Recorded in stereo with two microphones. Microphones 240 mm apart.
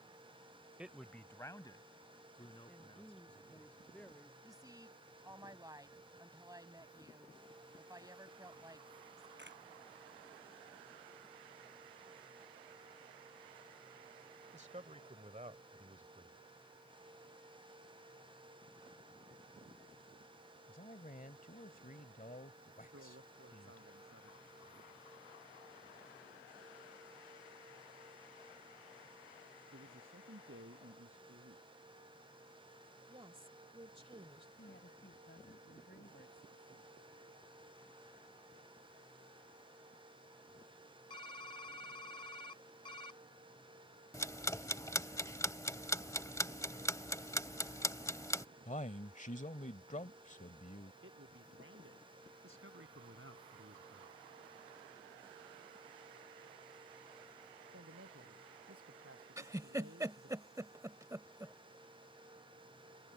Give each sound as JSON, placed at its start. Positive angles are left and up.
{"t": 0.8, "sound": "a man speaking", "side_deg": -5}
{"t": 2.7, "sound": "a woman speaking", "side_deg": 5}
{"t": 4.4, "sound": "a woman speaking", "side_deg": -15}
{"t": 9.4, "sound": "a camera shutter", "side_deg": -50}
{"t": 14.5, "sound": "a man speaking", "side_deg": -30}
{"t": 20.7, "sound": "a man speaking", "side_deg": 35}
{"t": 22.8, "sound": "a man speaking", "side_deg": -65}
{"t": 29.7, "sound": "a man speaking", "side_deg": -55}
{"t": 33.1, "sound": "a woman speaking", "side_deg": -25}
{"t": 34.6, "sound": "a woman speaking", "side_deg": 50}
{"t": 41.1, "sound": "typing on a keyboard", "side_deg": 20}
{"t": 44.1, "sound": "ticking", "side_deg": 15}
{"t": 48.6, "sound": "a man speaking", "side_deg": 30}
{"t": 51.0, "sound": "a man speaking", "side_deg": -60}
{"t": 52.4, "sound": "a man speaking", "side_deg": -65}
{"t": 57.7, "sound": "a man speaking", "side_deg": -65}
{"t": 59.4, "sound": "a giggle", "side_deg": -15}